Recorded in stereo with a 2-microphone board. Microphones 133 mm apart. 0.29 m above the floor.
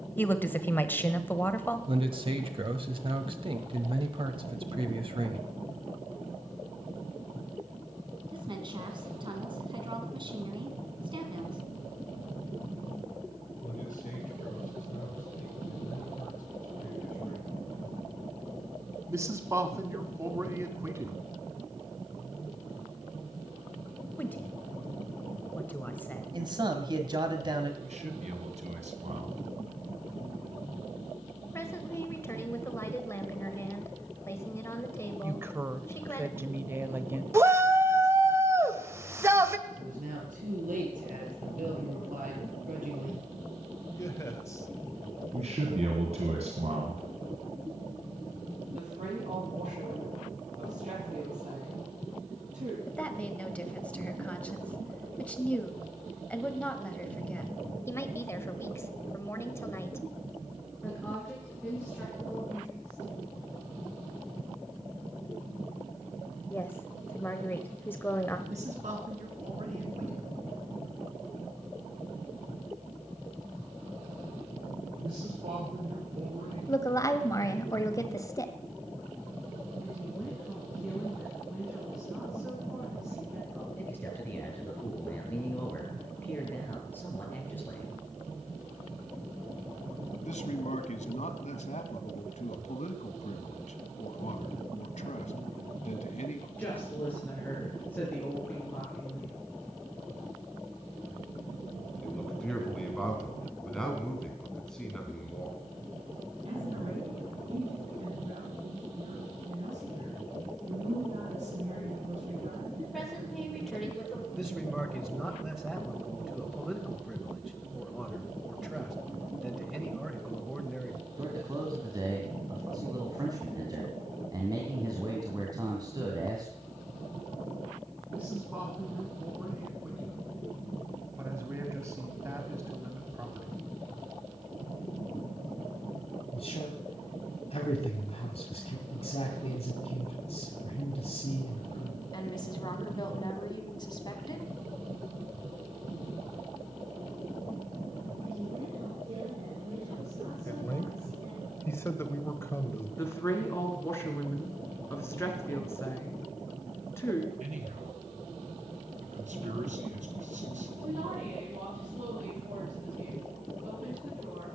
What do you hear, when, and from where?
0.2 s a woman speaking: 15° left (ahead or behind), 1.2 m
1.9 s a man speaking: 40° right (ahead or behind), 1.2 m
8.3 s a woman speaking: 35° right (ahead or behind), 2.5 m
13.6 s a man speaking: 75° left (ahead or behind), 5 m
19.1 s a man speaking: 20° right (ahead or behind), 1.9 m
24.2 s a woman speaking: 15° left (ahead or behind), 1.1 m
26.3 s a man speaking: 35° right (ahead or behind), 1.5 m
27.8 s a man speaking: 60° right (ahead or behind), 2.5 m
31.5 s a woman speaking: 20° left (ahead or behind), 1.6 m
35.2 s a woman speaking: 15° right (ahead or behind), 0.9 m
37.3 s a shout: 20° right (ahead or behind), 1.0 m
39.7 s a man speaking: 80° right, 6.5 m
43.9 s a man speaking: 20° left (ahead or behind), 1.5 m
45.3 s a man speaking: 55° right (ahead or behind), 2 m
48.7 s a woman speaking: 65° right (ahead or behind), 9 m
52.9 s a woman speaking: 10° left (ahead or behind), 1.7 m
57.9 s a woman speaking: 20° left (ahead or behind), 1.3 m
60.8 s a woman speaking: 5° left (ahead or behind), 4 m
66.5 s a woman speaking: 15° left (ahead or behind), 1.0 m
68.5 s a man speaking: 60° right (ahead or behind), 4 m
75.0 s a man speaking: 65° right (ahead or behind), 8 m
76.7 s a woman speaking: 25° left (ahead or behind), 1.5 m
79.8 s a woman speaking: 5° right (ahead or behind), 3 m
83.8 s a man speaking: 15° left (ahead or behind), 5.5 m
90.2 s a man speaking: 60° left (ahead or behind), 1.8 m
96.6 s a woman speaking: 10° left (ahead or behind), 4 m
102.0 s a man speaking: 5° left (ahead or behind), 3 m
106.5 s a woman speaking: 60° right (ahead or behind), 10 m
112.9 s a woman speaking: centre (ahead or behind), 7.5 m
114.3 s a man speaking: centre (ahead or behind), 1.4 m
121.2 s a man speaking: 30° right (ahead or behind), 2 m
128.1 s a man speaking: 10° right (ahead or behind), 3 m
131.2 s a man speaking: 20° right (ahead or behind), 2 m
136.3 s a man speaking: 50° left (ahead or behind), 2 m
142.1 s a woman speaking: 30° left (ahead or behind), 2.5 m
148.2 s a woman speaking: 55° right (ahead or behind), 6 m
150.4 s a man speaking: 20° left (ahead or behind), 1.4 m
153.0 s a woman speaking: 20° left (ahead or behind), 3 m
157.4 s a man speaking: 65° right (ahead or behind), 3 m
160.8 s a woman speaking: 75° right (ahead or behind), 9.5 m